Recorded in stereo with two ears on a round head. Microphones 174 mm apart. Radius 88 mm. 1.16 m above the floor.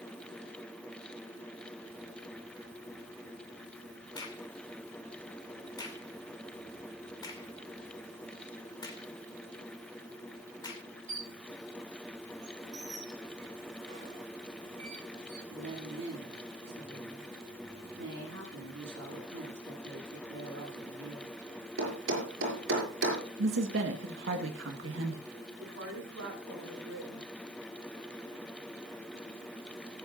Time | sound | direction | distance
4.2 | a crack | 20° left (ahead or behind) | 2.5 m
11.1 | a squeak | 40° right (ahead or behind) | 3.5 m
15.5 | a woman speaking | 65° right (ahead or behind) | 9.5 m
21.8 | a thud | 65° right (ahead or behind) | 5.5 m
23.4 | a woman speaking | 70° right (ahead or behind) | 1.7 m
25.6 | a woman speaking | 70° right (ahead or behind) | 9.5 m